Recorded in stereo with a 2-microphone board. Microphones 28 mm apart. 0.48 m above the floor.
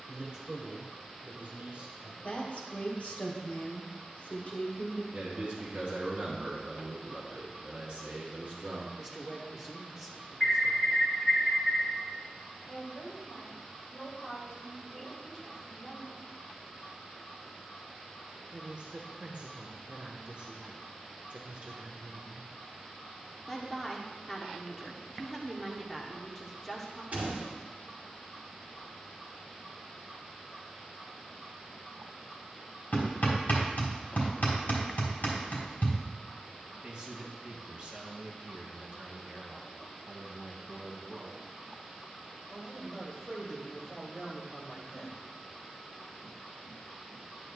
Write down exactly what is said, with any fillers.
Eventually, the business stopped. That's great stuff, man. So Jake And it is because I remembered a little brother that I saved those drums. mister Webb resumes the discussion. Every time. No cartoon, really just learning. It is the principle that I dislike, said mister Dundee. By the by, added the Major, if you have any money about you, which is just confidential. A suited figure suddenly appeared in the tiny airlock, hovering like coiled rope. I am not afraid that it will fall down upon my head.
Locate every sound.
0.1 s a man speaking: 20° right (ahead or behind), 1.5 m; by 2.1 s 50° right (ahead or behind), 2 m
2.2 s a woman speaking: 60° left (ahead or behind), 2.5 m
5.1 s a man speaking: 40° right (ahead or behind), 3.5 m
9.0 s a man speaking: 10° right (ahead or behind), 1.2 m
10.4 s an alarm: 15° left (ahead or behind), 3 m
12.7 s a woman speaking: 5° left (ahead or behind), 4 m
18.5 s a woman speaking: 40° right (ahead or behind), 0.9 m
23.5 s a woman speaking: 10° left (ahead or behind), 1.1 m
27.1 s a door slam: 55° right (ahead or behind), 2 m
32.9 s hammering: 65° left (ahead or behind), 3 m
36.8 s a man speaking: 30° right (ahead or behind), 2.5 m
42.5 s a man speaking: 10° right (ahead or behind), 2.5 m